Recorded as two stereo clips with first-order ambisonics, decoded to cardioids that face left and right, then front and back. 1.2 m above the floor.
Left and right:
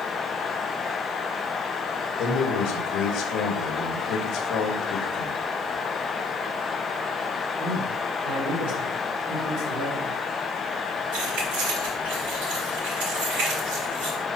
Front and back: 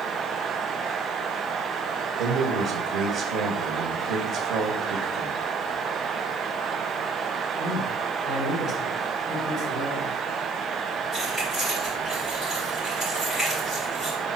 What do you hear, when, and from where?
2.2 s a man speaking: 135° left, 1.0 m
7.6 s a man speaking: 100° right, 4.5 m
11.1 s keys jangling: 100° right, 4.5 m